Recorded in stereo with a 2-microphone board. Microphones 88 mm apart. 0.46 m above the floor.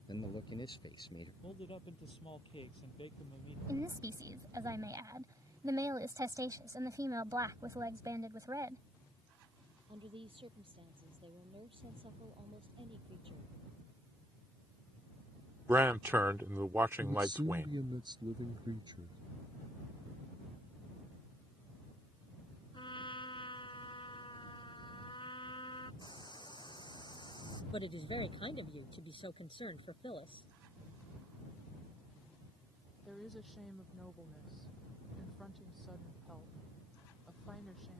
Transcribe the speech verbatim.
Then the look in his face made her fold it up into small cakes and bake them immediately. In this species, as I may add, the male is testaceous and the female black with legs banded with red. Under these circumstances, they will nurse and suckle almost any creature. Bran turned and the watching lights waned. Be amidst living creatures. But it is very kind of you to be so concerned for Phyllis. There is a shame of nobleness, confronting sudden help, a finer shame.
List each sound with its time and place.
0.1 s a man speaking: 60° left (ahead or behind)
1.4 s a man speaking: 80° left
3.7 s a woman speaking: 40° right (ahead or behind)
9.9 s a woman speaking: 80° right
15.7 s a man speaking: 25° right (ahead or behind)
17.0 s a man speaking: 60° right (ahead or behind)
22.7 s a trumpet: 75° left (ahead or behind)
26.0 s a hiss: 55° left (ahead or behind)
27.7 s a woman speaking: 80° left
33.0 s a woman speaking: 5° left (ahead or behind)